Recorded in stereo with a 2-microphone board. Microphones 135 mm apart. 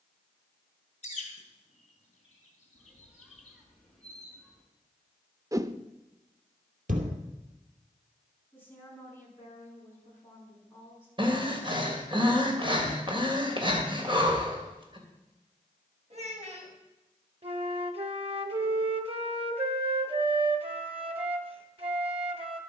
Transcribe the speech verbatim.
The ceremony of burial was performed with all solemnity and respect.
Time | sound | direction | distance
1.0 | a bird | 50° left (ahead or behind) | 3 m
2.8 | a squeak | 5° left (ahead or behind) | 3 m
5.5 | a whoosh | 25° right (ahead or behind) | 0.7 m
6.9 | a thud | 70° right (ahead or behind) | 2 m
8.5 | a woman speaking | 15° left (ahead or behind) | 9 m
11.2 | breathing | 35° right (ahead or behind) | 3 m
16.1 | a child speaking | 55° right (ahead or behind) | 4.5 m
17.4 | a flute | 45° right (ahead or behind) | 1.5 m